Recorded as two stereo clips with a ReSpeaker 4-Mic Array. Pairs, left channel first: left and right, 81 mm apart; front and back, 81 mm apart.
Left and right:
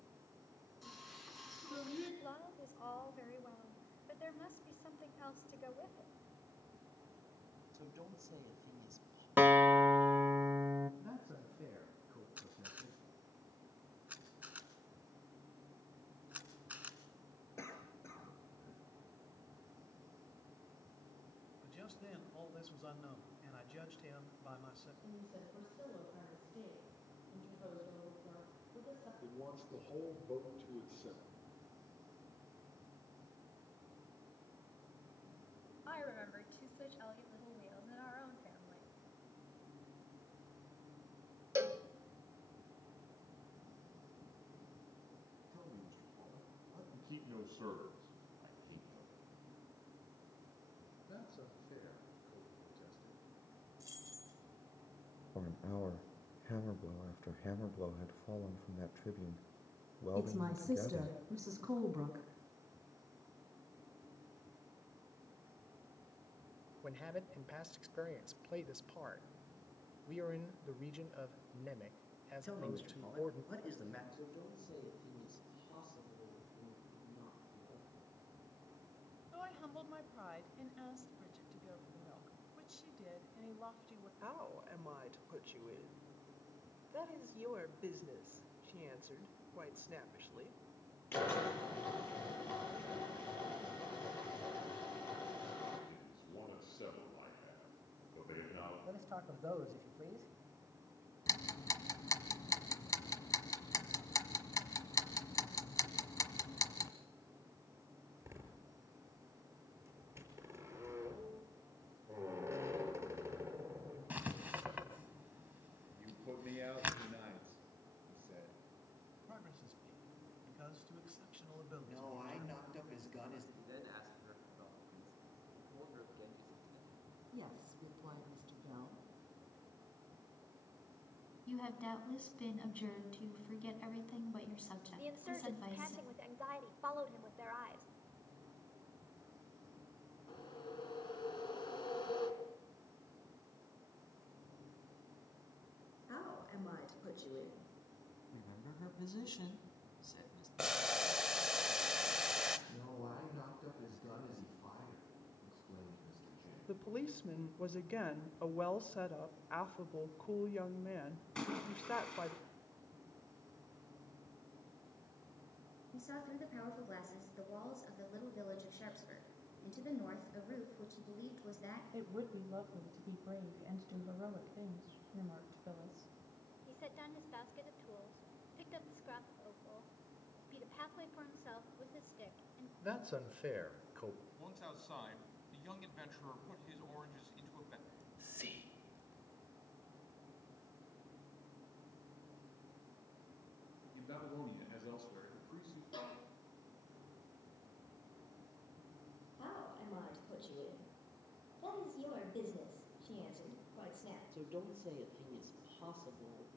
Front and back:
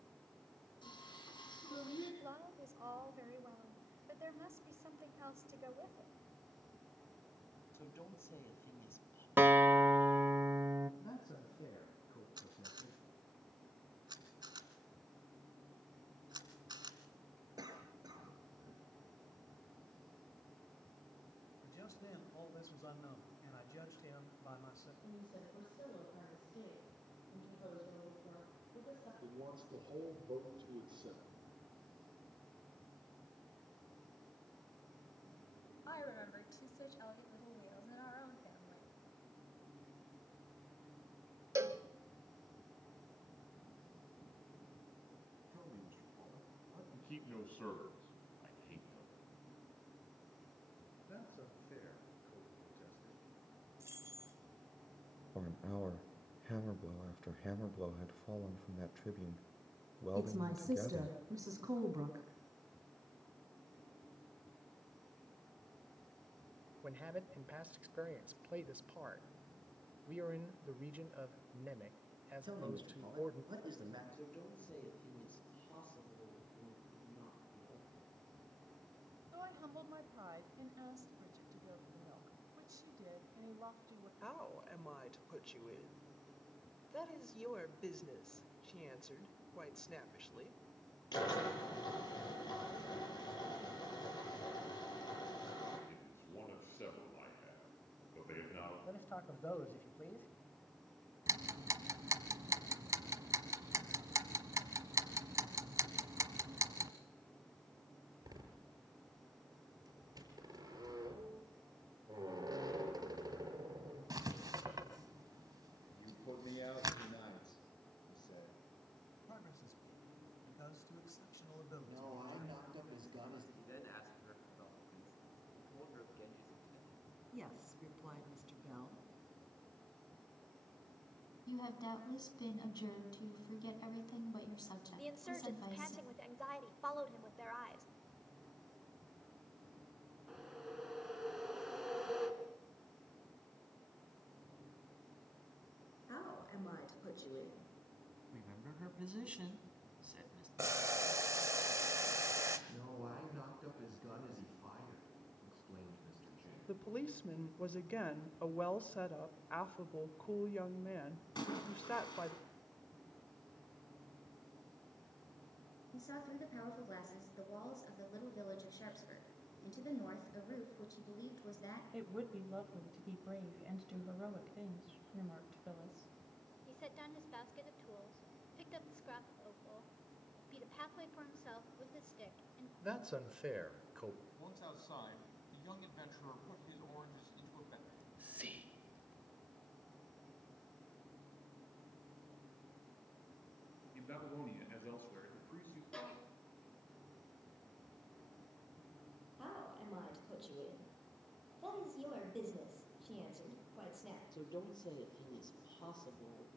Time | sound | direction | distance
0.8 | singing | straight ahead | 3.5 m
2.2 | a woman speaking | 145° left | 1.3 m
7.7 | a woman speaking | 50° right | 1.6 m
9.4 | a guitar | 135° right | 0.5 m
11.0 | a man speaking | 20° right | 2.5 m
12.4 | a camera shutter | 160° right | 1.9 m
17.6 | a cough | 145° left | 5 m
21.6 | a man speaking | 10° left | 1.7 m
25.0 | a woman speaking | 20° left | 9 m
29.2 | a man speaking | 165° left | 7.5 m
35.9 | a woman speaking | 25° left | 1.8 m
41.5 | a cowbell | 140° right | 1.2 m
45.5 | a man speaking | 120° right | 2 m
46.9 | a man speaking | 70° right | 2.5 m
51.0 | a man speaking | 65° left | 5 m
53.8 | keys jangling | 130° right | 1.5 m
55.4 | a man speaking | 85° left | 1.0 m
60.1 | a woman speaking | 145° right | 3.5 m
66.8 | a man speaking | 155° right | 0.9 m
72.4 | a man speaking | 165° left | 5.5 m
74.1 | a woman speaking | 75° left | 7.5 m
79.3 | a woman speaking | 170° right | 1.2 m
84.2 | a woman speaking | 75° right | 1.3 m
91.1 | a drill | 30° left | 9 m
95.9 | a man speaking | 60° left | 5.5 m
98.8 | a man speaking | 60° right | 1.6 m
101.3 | ticking | 135° left | 1.4 m
108.2 | a door slam | 145° right | 4.5 m
114.1 | writing | 155° right | 2.5 m
116.0 | a man speaking | 25° right | 5 m
119.3 | a man speaking | 20° right | 2 m
121.8 | a man speaking | straight behind | 6.5 m
123.5 | a man speaking | 55° right | 4 m
127.3 | a woman speaking | 95° right | 3.5 m
131.5 | a woman speaking | 20° left | 3 m
135.0 | a woman speaking | 85° right | 1.2 m
140.3 | a whoosh | 95° left | 1.8 m
146.1 | a woman speaking | 45° left | 4.5 m
148.3 | a man speaking | 105° left | 2 m
150.6 | boiling | 170° right | 1.5 m
152.7 | a man speaking | 100° left | 4.5 m
156.7 | a woman speaking | 45° left | 0.9 m
161.3 | a splash | 10° left | 3.5 m
165.9 | a woman speaking | 40° left | 5 m
171.9 | a woman speaking | 100° right | 1.7 m
176.7 | a woman speaking | 60° left | 1.0 m
182.8 | a man speaking | 125° right | 1.4 m
184.4 | a man speaking | 5° left | 2.5 m
187.9 | whispering | 125° right | 1.2 m
193.9 | a man speaking | 65° left | 6 m
195.9 | a violin | 80° left | 5 m
199.4 | a woman speaking | 90° left | 9 m
204.3 | a woman speaking | 25° right | 7 m